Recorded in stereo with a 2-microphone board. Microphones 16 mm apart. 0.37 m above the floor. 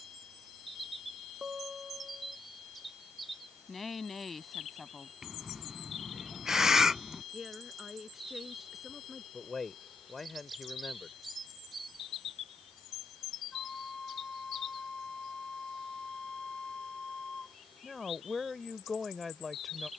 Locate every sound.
1.4 s a guitar: 65° right (ahead or behind)
3.7 s a woman speaking: 5° left (ahead or behind)
5.2 s breathing: 30° right (ahead or behind)
7.3 s a woman speaking: 20° right (ahead or behind)
9.3 s a man speaking: 15° left (ahead or behind)
13.5 s a flute: 65° left (ahead or behind)
17.8 s a woman speaking: centre (ahead or behind)